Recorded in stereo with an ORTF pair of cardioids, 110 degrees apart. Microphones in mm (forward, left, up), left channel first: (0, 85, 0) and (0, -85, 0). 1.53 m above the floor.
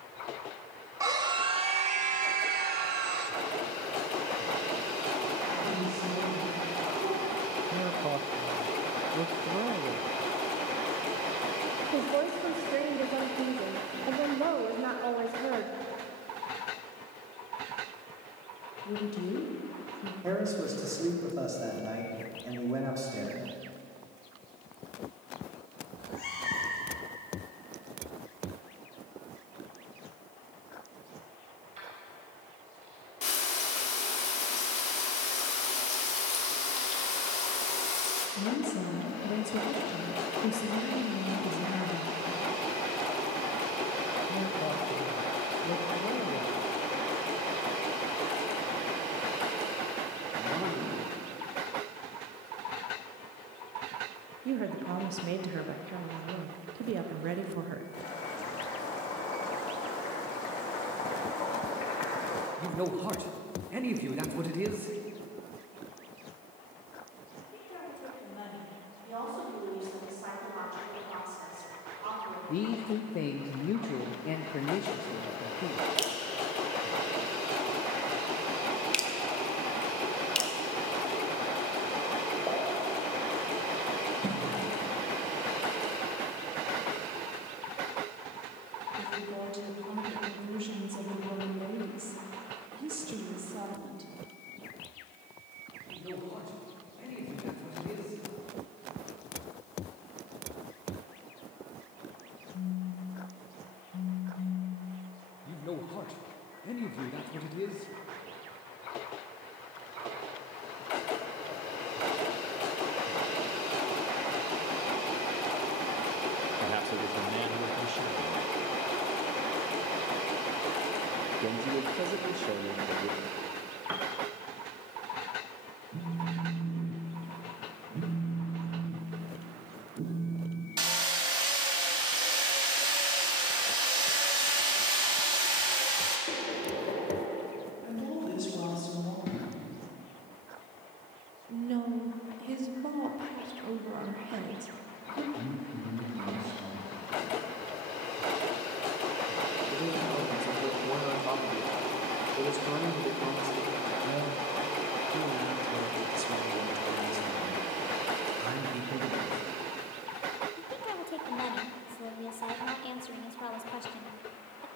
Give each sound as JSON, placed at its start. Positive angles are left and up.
{"t": 1.0, "sound": "a scream", "azimuth_deg": -20, "distance_m": 1.3}
{"t": 5.5, "sound": "a woman speaking", "azimuth_deg": -65, "distance_m": 4.5}
{"t": 7.7, "sound": "a man speaking", "azimuth_deg": -35, "distance_m": 0.5}
{"t": 11.9, "sound": "a woman speaking", "azimuth_deg": -65, "distance_m": 0.8}
{"t": 18.9, "sound": "a woman speaking", "azimuth_deg": 60, "distance_m": 1.7}
{"t": 20.2, "sound": "a man speaking", "azimuth_deg": -20, "distance_m": 3.0}
{"t": 25.9, "sound": "a cat meowing", "azimuth_deg": 70, "distance_m": 3.5}
{"t": 31.8, "sound": "keys jangling", "azimuth_deg": -40, "distance_m": 5.0}
{"t": 33.2, "sound": "frying", "azimuth_deg": 40, "distance_m": 2.5}
{"t": 38.4, "sound": "a woman speaking", "azimuth_deg": 70, "distance_m": 1.3}
{"t": 44.3, "sound": "a man speaking", "azimuth_deg": 45, "distance_m": 1.2}
{"t": 50.4, "sound": "a man speaking", "azimuth_deg": -15, "distance_m": 1.8}
{"t": 54.5, "sound": "a woman speaking", "azimuth_deg": -70, "distance_m": 0.9}
{"t": 57.9, "sound": "boiling", "azimuth_deg": 40, "distance_m": 4.0}
{"t": 62.6, "sound": "a man speaking", "azimuth_deg": -10, "distance_m": 1.4}
{"t": 67.3, "sound": "a woman speaking", "azimuth_deg": 30, "distance_m": 4.5}
{"t": 69.0, "sound": "a woman speaking", "azimuth_deg": -60, "distance_m": 5.0}
{"t": 72.5, "sound": "a man speaking", "azimuth_deg": 55, "distance_m": 0.8}
{"t": 76.0, "sound": "dripping", "azimuth_deg": 5, "distance_m": 1.1}
{"t": 82.5, "sound": "a pop", "azimuth_deg": -10, "distance_m": 5.0}
{"t": 84.2, "sound": "a cough", "azimuth_deg": -30, "distance_m": 2.5}
{"t": 89.0, "sound": "a woman speaking", "azimuth_deg": -30, "distance_m": 2.0}
{"t": 95.8, "sound": "a man speaking", "azimuth_deg": -15, "distance_m": 4.5}
{"t": 102.5, "sound": "a phone buzzing", "azimuth_deg": 50, "distance_m": 0.8}
{"t": 105.5, "sound": "a man speaking", "azimuth_deg": 30, "distance_m": 0.8}
{"t": 116.6, "sound": "a man speaking", "azimuth_deg": -40, "distance_m": 0.6}
{"t": 121.4, "sound": "a man speaking", "azimuth_deg": -45, "distance_m": 0.7}
{"t": 123.9, "sound": "a piano", "azimuth_deg": -10, "distance_m": 1.1}
{"t": 125.9, "sound": "a phone buzzing", "azimuth_deg": -40, "distance_m": 1.1}
{"t": 130.8, "sound": "hammering", "azimuth_deg": -25, "distance_m": 2.0}
{"t": 136.3, "sound": "knocking", "azimuth_deg": 45, "distance_m": 3.0}
{"t": 137.8, "sound": "a woman speaking", "azimuth_deg": 50, "distance_m": 4.5}
{"t": 139.3, "sound": "an explosion", "azimuth_deg": 55, "distance_m": 2.5}
{"t": 141.5, "sound": "a woman speaking", "azimuth_deg": -45, "distance_m": 1.5}
{"t": 145.3, "sound": "a man speaking", "azimuth_deg": -15, "distance_m": 4.5}
{"t": 149.7, "sound": "a man speaking", "azimuth_deg": -15, "distance_m": 2.0}
{"t": 154.0, "sound": "a man speaking", "azimuth_deg": -60, "distance_m": 1.0}
{"t": 160.6, "sound": "a woman speaking", "azimuth_deg": 30, "distance_m": 1.2}